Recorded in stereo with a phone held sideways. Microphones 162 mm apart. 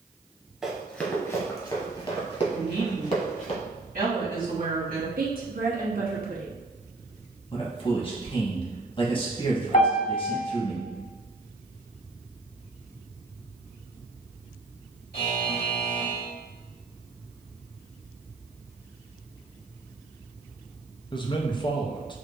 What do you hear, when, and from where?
0.6 s running footsteps: centre (ahead or behind), 1.0 m; by 3.5 s 55° left (ahead or behind), 1.8 m
2.5 s a woman speaking: 60° right (ahead or behind), 1.6 m
5.2 s a woman speaking: 70° right (ahead or behind), 1.2 m
7.5 s a man speaking: 30° left (ahead or behind), 1.0 m
9.7 s a piano: 65° left (ahead or behind), 1.9 m
15.1 s a buzzer: 75° left (ahead or behind), 1.9 m
21.1 s a man speaking: 30° left (ahead or behind), 0.6 m